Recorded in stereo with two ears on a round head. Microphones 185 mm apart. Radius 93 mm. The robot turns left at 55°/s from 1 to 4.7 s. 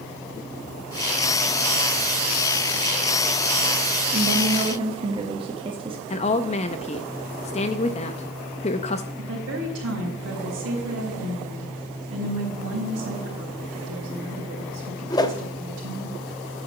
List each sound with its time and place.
4.1 s a woman speaking: 110° right, 1.2 m; by 6.0 s 140° right, 1.2 m
6.1 s a woman speaking: 30° left (ahead or behind), 0.5 m
9.2 s a woman speaking: 70° right (ahead or behind), 3.5 m
15.1 s a whoosh: 20° left (ahead or behind), 0.7 m